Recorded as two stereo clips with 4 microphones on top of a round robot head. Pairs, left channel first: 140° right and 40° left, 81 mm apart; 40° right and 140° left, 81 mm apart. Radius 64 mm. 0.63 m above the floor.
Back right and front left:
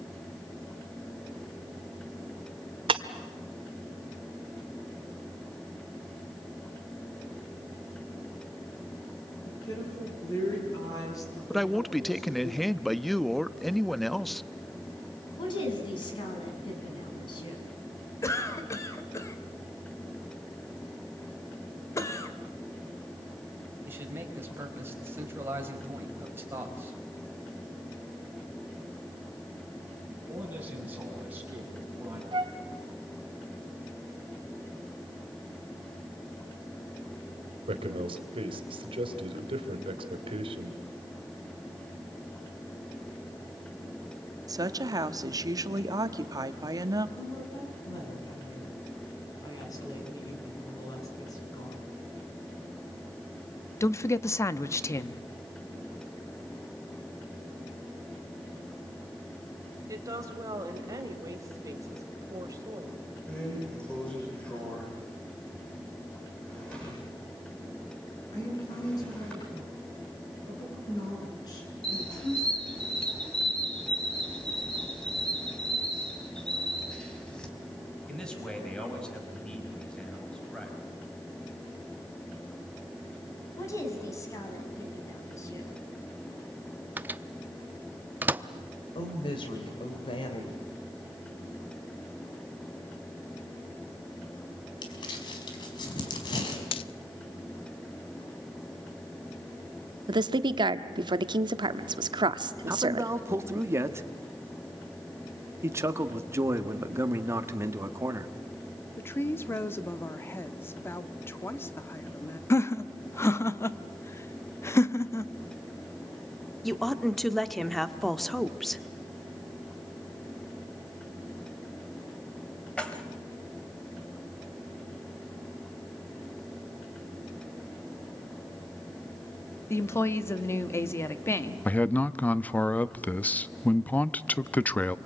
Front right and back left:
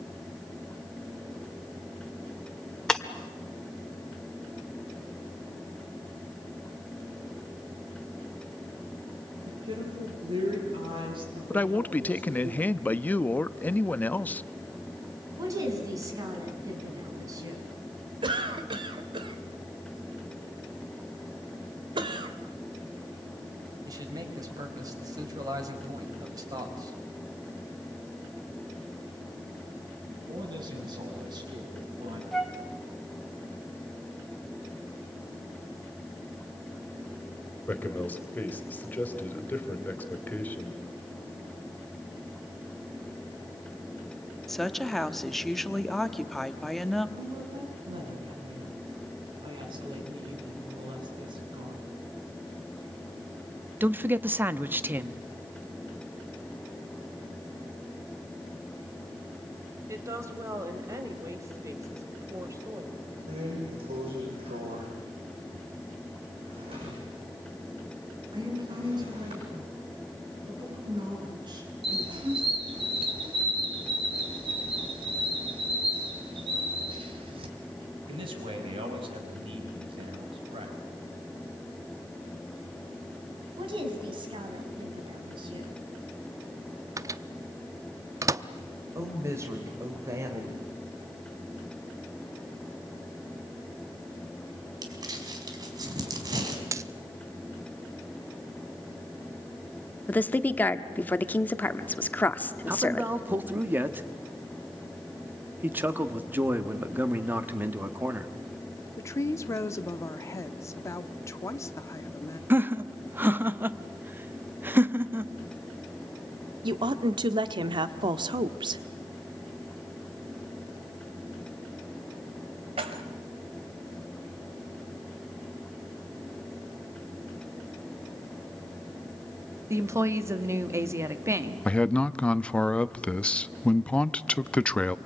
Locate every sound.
2.9 s breaking glass: 45° left, 1.4 m
9.4 s a woman speaking: 170° left, 9.5 m
11.5 s a man speaking: 55° right, 0.6 m
15.4 s a woman speaking: 170° right, 6 m
18.2 s a cough: 165° left, 2.5 m
23.9 s a man speaking: 100° left, 4.5 m
30.1 s a man speaking: 115° left, 5 m
32.3 s a flute: 50° left, 2 m
37.7 s a man speaking: 35° left, 2.5 m
44.5 s a woman speaking: 50° left, 1.4 m
47.2 s a woman speaking: 170° left, 6 m
53.8 s a woman speaking: 170° right, 0.9 m
59.9 s a woman speaking: 90° left, 3.5 m
63.3 s a drawer: 140° left, 9 m
68.3 s a woman speaking: 175° left, 9.5 m
71.8 s a squeak: 135° left, 3.5 m
78.1 s a man speaking: 140° left, 4.5 m
83.6 s a woman speaking: 165° left, 5 m
87.0 s a microwave: 100° left, 0.7 m
89.0 s a woman speaking: 160° right, 2.5 m
94.8 s crumpling: 175° right, 4 m
96.7 s a dropped coin: 160° right, 0.6 m
100.1 s a woman speaking: 30° left, 1.2 m
102.7 s a man speaking: 85° left, 1.3 m
109.0 s a woman speaking: 85° right, 1.2 m
112.5 s laughter: 170° right, 0.9 m
116.6 s a woman speaking: 130° left, 1.2 m
122.8 s keys jangling: 140° left, 2 m
129.7 s a woman speaking: 175° left, 1.5 m
131.7 s a man speaking: 95° right, 0.7 m